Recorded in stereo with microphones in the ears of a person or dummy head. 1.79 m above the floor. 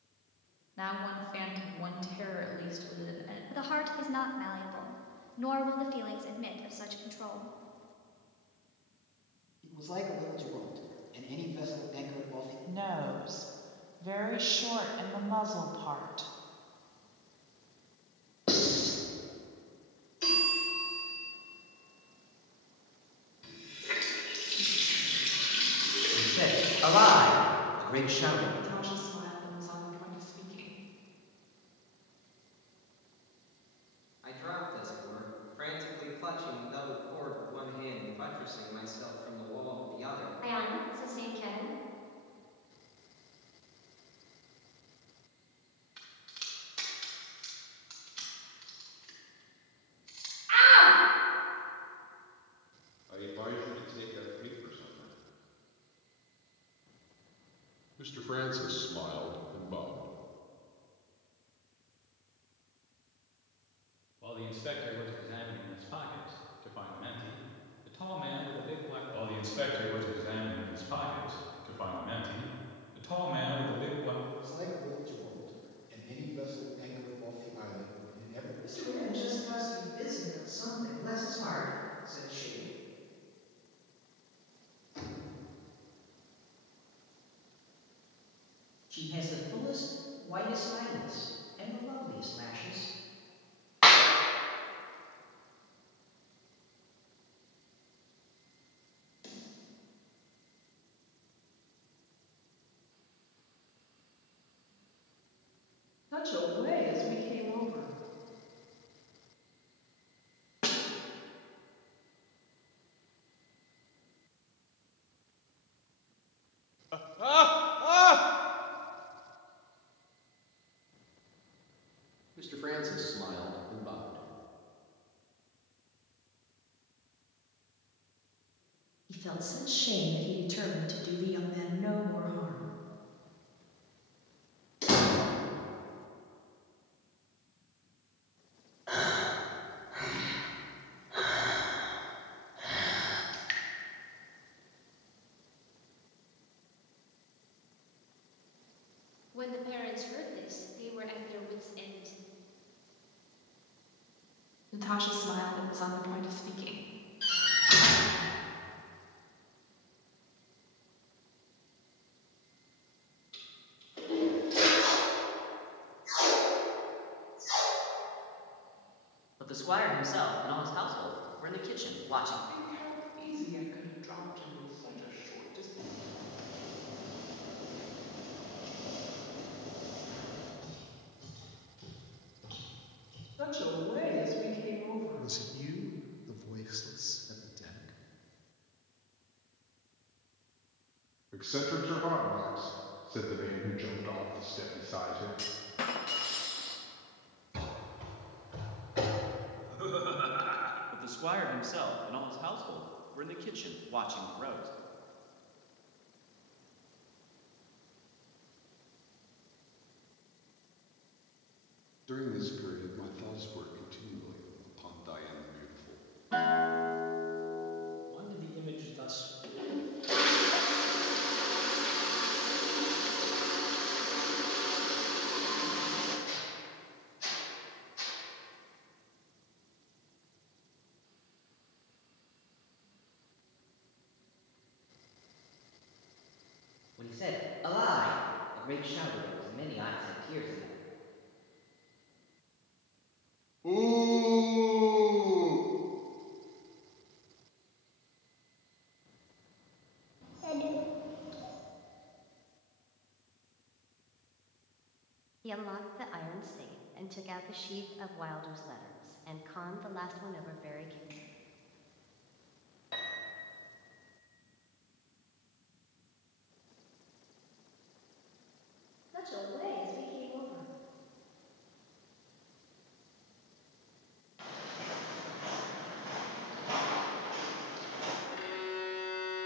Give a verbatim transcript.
Now one phantom, one terror at least was at an end. The heart is not malleable, nor will the feelings admit of such control. It was like a little Gibraltar, and any vessel anchored off it. Nose. Very short in the muzzle part. He said, "Alive!" A great shouting. Natasha smiled and was on the point of speaking. I dropped, as it were, frantically clutching the metal cord with one hand and buttressing myself from the wall with the other. Ayana, sustain Kevin. Ow! I advise you to take that paper somewhere. Mister Francis smiled and bowed. While the inspector was examining his pockets to find them empty, the tall man with a big black While the inspector was examining his pockets to find them empty, the tall man with a big black It was like a little Gibraltar, and any vessel anchored off the island would inevitably. Mister Wren just has to be busy about something, bless his heart, said she. She has the fullest, whitest eyelids, and the loveliest lashes. Such a way as we came over. Ah! Ah! Mister Francis smiled and bowed. He felt such shame that he determined to do the young man no more harm. When the parents heard this, they were at their wits' end. Natasha smiled and was on the point of speaking. But the squire himself and all his household were in the kitchen watching. Think how easy I could have dropped him with such a short distance. Such a way as we came over. Was it you, the voiceless at the deck? Eccentrics are hot, Max, said the man who jumped off the step beside him. But the squire himself and all his household were in the kitchen watching the roast. During this period, my thoughts were continually upon Diane the Beautiful. One did the image thus... When he said, "Alive!" a great shouting, whose many eyes had tears in them. Ooh! I do. He unlocked the iron safe and took out the sheaf of Wilder's letters and conned the last one over very carefully. Such a way as we came over.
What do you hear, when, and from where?
0.8 s a woman speaking: 60° left (ahead or behind), 1.2 m
3.5 s a woman speaking: 50° left (ahead or behind), 0.9 m
9.6 s a man speaking: 30° left (ahead or behind), 1.6 m
12.7 s a woman speaking: 20° right (ahead or behind), 0.8 m
18.5 s writing: 35° left (ahead or behind), 1.6 m
20.2 s a bell: 45° left (ahead or behind), 2.5 m
23.4 s a running tap: 35° left (ahead or behind), 1.6 m
26.1 s a man speaking: 75° left (ahead or behind), 1.5 m
28.5 s a woman speaking: 80° left, 3 m
34.2 s a man speaking: 75° left (ahead or behind), 2 m
40.4 s a woman speaking: 55° left (ahead or behind), 1.9 m
46.0 s a crack: centre (ahead or behind), 1.6 m
50.5 s a shout: 35° right (ahead or behind), 1.3 m
53.1 s a man speaking: 20° left (ahead or behind), 0.8 m
58.0 s a man speaking: 35° left (ahead or behind), 1.3 m
64.2 s a man speaking: 30° left (ahead or behind), 0.9 m
69.1 s a man speaking: 55° left (ahead or behind), 2 m
74.2 s a man speaking: 25° left (ahead or behind), 2 m
78.6 s a man speaking: 75° left (ahead or behind), 2.5 m
85.0 s knocking: 70° left (ahead or behind), 2.5 m
88.9 s a man speaking: 80° left, 3 m
93.8 s a clap: 5° left (ahead or behind), 1.2 m
99.2 s a snare drum: 55° left (ahead or behind), 2.5 m
106.1 s a woman speaking: 60° left (ahead or behind), 1.4 m
110.6 s a snare drum: 40° left (ahead or behind), 0.9 m
116.9 s a scream: 30° left (ahead or behind), 0.5 m
122.4 s a man speaking: 10° right (ahead or behind), 1.1 m
129.1 s a woman speaking: 65° left (ahead or behind), 1.7 m
134.8 s a door slam: 45° left (ahead or behind), 3 m
138.9 s a gasp: centre (ahead or behind), 0.8 m
143.3 s dripping: 5° left (ahead or behind), 0.8 m
149.3 s a woman speaking: 60° left (ahead or behind), 1.4 m
154.7 s a woman speaking: 65° left (ahead or behind), 1.5 m
157.2 s a door slam: 50° left (ahead or behind), 1.7 m
163.3 s a toilet flushing: 25° left (ahead or behind), 1.9 m
164.8 s tape being pulled: 35° left (ahead or behind), 2 m
169.4 s a man speaking: 65° left (ahead or behind), 1.3 m
172.5 s a woman speaking: 60° left (ahead or behind), 2 m
175.8 s boiling: 70° left (ahead or behind), 2 m
180.6 s footsteps: 25° left (ahead or behind), 1.9 m; by 183.3 s 55° left (ahead or behind), 3 m
183.4 s a woman speaking: 65° left (ahead or behind), 2.5 m
185.2 s a man speaking: 70° left (ahead or behind), 0.9 m
191.3 s a man speaking: centre (ahead or behind), 0.6 m
195.4 s a clunk: 35° left (ahead or behind), 0.5 m
197.5 s running footsteps: 40° right (ahead or behind), 2 m; by 199.3 s 35° left (ahead or behind), 2 m
199.6 s laughter: 70° right (ahead or behind), 1.0 m
200.9 s a man speaking: 45° right (ahead or behind), 0.7 m
212.1 s a man speaking: 50° left (ahead or behind), 1.1 m
216.3 s a guitar: centre (ahead or behind), 1.2 m
218.1 s a man speaking: 40° right (ahead or behind), 0.8 m
219.4 s a toilet flushing: 5° left (ahead or behind), 0.7 m
226.3 s a whoosh: 80° left, 2.5 m
237.0 s a man speaking: 35° left (ahead or behind), 0.8 m
243.6 s a shout: 10° left (ahead or behind), 0.6 m
250.2 s a child speaking: 45° left (ahead or behind), 0.9 m
255.4 s a woman speaking: 5° right (ahead or behind), 0.6 m
261.1 s tapping: 15° left (ahead or behind), 1.5 m
262.9 s a piano: 30° left (ahead or behind), 0.9 m
269.1 s a woman speaking: 65° left (ahead or behind), 1.3 m
274.4 s footsteps: 25° left (ahead or behind), 2 m; by 278.2 s 20° right (ahead or behind), 1.8 m
278.3 s a violin: 55° left (ahead or behind), 0.6 m